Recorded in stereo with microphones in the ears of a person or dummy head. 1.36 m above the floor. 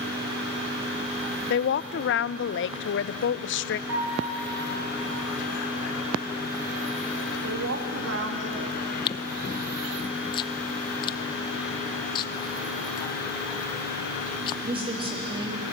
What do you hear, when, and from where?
1.5 s a woman speaking: 60° left (ahead or behind), 0.5 m
3.9 s a piano: 85° right, 7.5 m
7.4 s a woman speaking: 85° right, 3 m
8.8 s chewing: 25° left (ahead or behind), 0.6 m
14.6 s a woman speaking: 25° right (ahead or behind), 2.5 m